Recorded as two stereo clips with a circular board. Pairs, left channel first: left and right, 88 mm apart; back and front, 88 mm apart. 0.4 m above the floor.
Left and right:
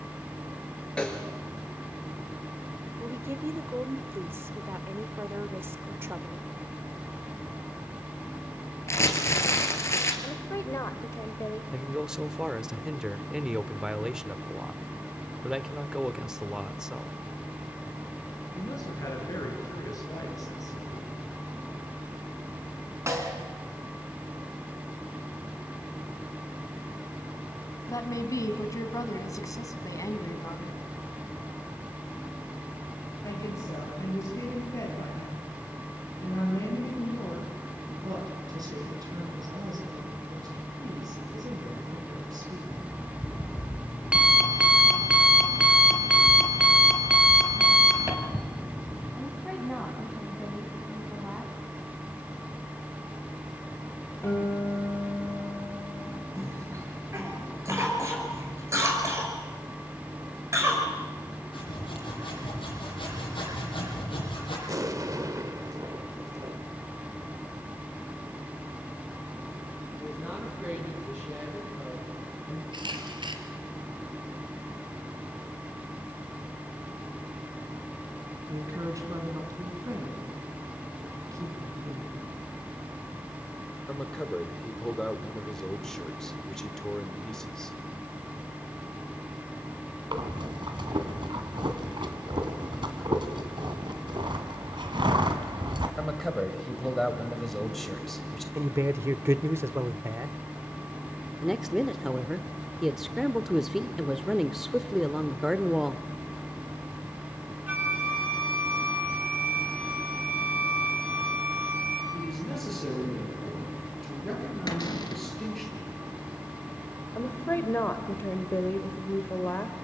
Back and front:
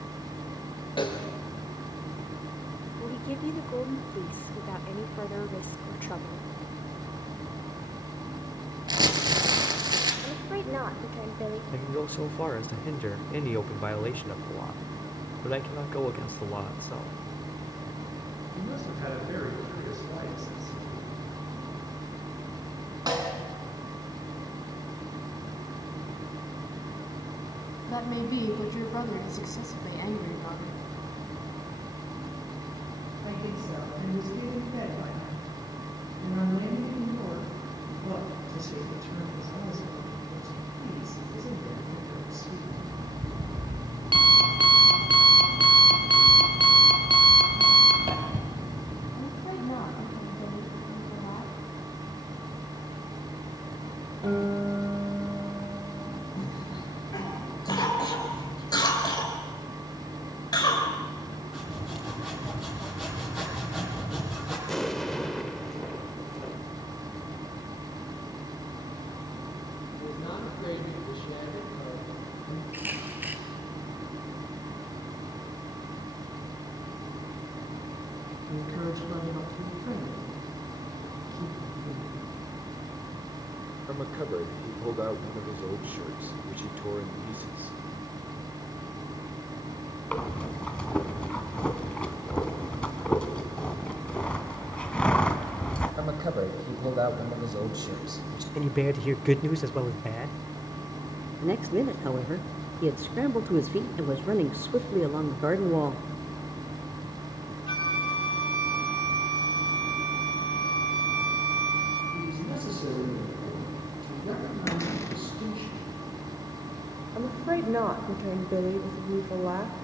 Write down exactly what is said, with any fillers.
We give you the Golden Fleece without any further risk or trouble. I'm afraid not, Lieutenant Billy. I can go so far as to hinder any open violation of the law, but I cannot go against the law itself. You must have had a very curious life since you... That may be, but your brother is excessively angry about it. I think so, and was getting fed by now. When our landing in New York, what, to take the term his eyes upon the coast of peace, is a rare figure of speaking. I'm afraid not, Lieutenant Billy, with a laugh. Encouraged well enough to be friendly. Keep him here. From a cupboard, he pulled out one of his old shirts, which he tore in pieces. From a cupboard, he pulled out one of his old shirts. And he began to hear good news as well as bad. The next minute, however, he had scrambled to his feet and was running swiftly along the garden wall. I'm afraid not, returned Billy with a rueful laugh.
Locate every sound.
1.0 s a snare drum: 170° left, 4 m
3.0 s a woman speaking: 130° right, 0.9 m
8.9 s crumpling: 35° left, 2.5 m
10.2 s a woman speaking: 50° left, 1.6 m
11.7 s a man speaking: 160° right, 1.0 m
18.6 s a man speaking: 40° left, 6 m
23.1 s a snare drum: 35° right, 4 m
27.9 s a woman speaking: 135° left, 2.5 m
33.2 s a woman speaking: 35° left, 8 m
38.0 s a woman speaking: 50° right, 7 m
42.7 s an alarm clock: 10° right, 3.5 m
49.2 s a woman speaking: 175° right, 2.5 m
54.2 s a guitar: 30° left, 6.5 m
56.4 s a cough: 145° right, 5.5 m
61.5 s sawing: 80° left, 9 m
64.7 s an explosion: 95° right, 1.1 m
70.0 s a woman speaking: 170° right, 4.5 m
72.7 s a camera shutter: 70° right, 3 m
78.5 s a woman speaking: 40° right, 3.5 m
83.9 s a man speaking: 20° left, 1.4 m
90.1 s breathing: 105° right, 2 m
96.0 s a man speaking: 5° left, 2.5 m
98.5 s a man speaking: 95° right, 0.8 m
101.4 s a woman speaking: 10° right, 0.9 m
107.7 s a flute: 160° right, 4.5 m
112.1 s a man speaking: 5° left, 9.5 m
114.7 s a cupboard door: 125° left, 2.5 m
117.2 s a woman speaking: 35° left, 1.4 m